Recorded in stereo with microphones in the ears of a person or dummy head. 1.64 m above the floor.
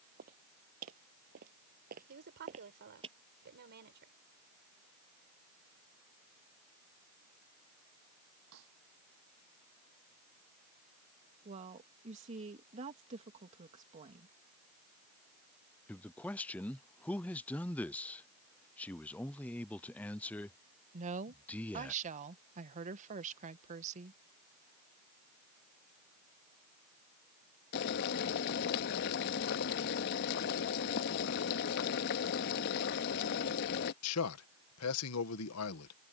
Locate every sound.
0.2 s footsteps: 50° right (ahead or behind); by 3.1 s 25° right (ahead or behind)
2.1 s a woman speaking: 55° right (ahead or behind)
8.5 s a snare drum: 85° right
11.4 s a woman speaking: 35° right (ahead or behind)
15.9 s a man speaking: 10° left (ahead or behind)
20.9 s a woman speaking: 40° right (ahead or behind)
27.7 s boiling: 60° left (ahead or behind)
34.0 s a man speaking: 85° left